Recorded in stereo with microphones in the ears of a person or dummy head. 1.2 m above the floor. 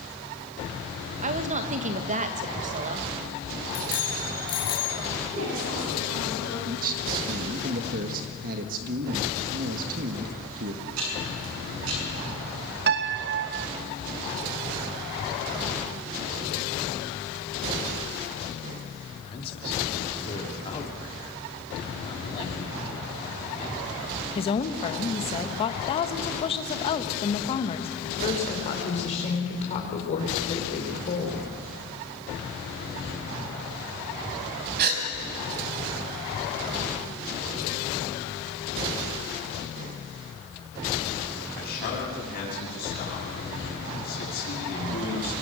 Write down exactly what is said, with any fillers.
I was not thinking of that, said Priscilla. And the first had its due noise tuned to it. His own firm, he said, bought thousands of bushels of oats from the farmers. First, I thought he was ashamed to talk before his great big foal. I shouted for Hanson to stop and succeeded in doing so.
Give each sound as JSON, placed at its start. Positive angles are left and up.
{"t": 1.2, "sound": "a woman speaking", "side_deg": -35, "distance_m": 1.5}
{"t": 3.7, "sound": "a bicycle bell", "side_deg": 30, "distance_m": 4.5}
{"t": 5.3, "sound": "a woman speaking", "side_deg": -90, "distance_m": 8.0}
{"t": 6.7, "sound": "a man speaking", "side_deg": -50, "distance_m": 1.5}
{"t": 10.9, "sound": "ticking", "side_deg": -85, "distance_m": 6.0}
{"t": 12.9, "sound": "a piano", "side_deg": -50, "distance_m": 0.5}
{"t": 19.1, "sound": "a man speaking", "side_deg": 30, "distance_m": 3.0}
{"t": 24.4, "sound": "a woman speaking", "side_deg": 30, "distance_m": 1.5}
{"t": 28.0, "sound": "a woman speaking", "side_deg": 40, "distance_m": 5.0}
{"t": 34.8, "sound": "a gasp", "side_deg": -60, "distance_m": 3.0}
{"t": 41.6, "sound": "a man speaking", "side_deg": 55, "distance_m": 7.5}